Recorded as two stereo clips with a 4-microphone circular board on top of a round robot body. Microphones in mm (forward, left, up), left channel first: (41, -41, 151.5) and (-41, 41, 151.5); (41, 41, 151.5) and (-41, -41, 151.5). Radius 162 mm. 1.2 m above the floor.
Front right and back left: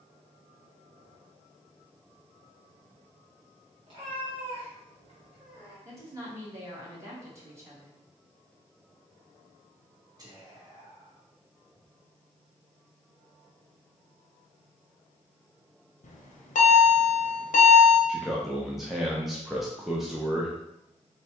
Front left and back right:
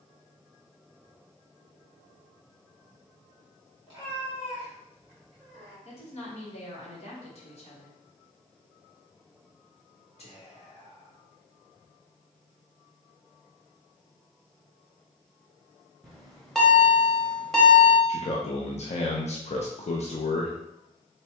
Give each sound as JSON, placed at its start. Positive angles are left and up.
{"t": 3.9, "sound": "a cat meowing", "azimuth_deg": 90, "distance_m": 1.0}
{"t": 5.8, "sound": "a woman speaking", "azimuth_deg": 70, "distance_m": 1.6}
{"t": 10.2, "sound": "whispering", "azimuth_deg": 75, "distance_m": 1.6}
{"t": 16.0, "sound": "a bell", "azimuth_deg": -40, "distance_m": 0.7}
{"t": 18.1, "sound": "a man speaking", "azimuth_deg": 45, "distance_m": 0.6}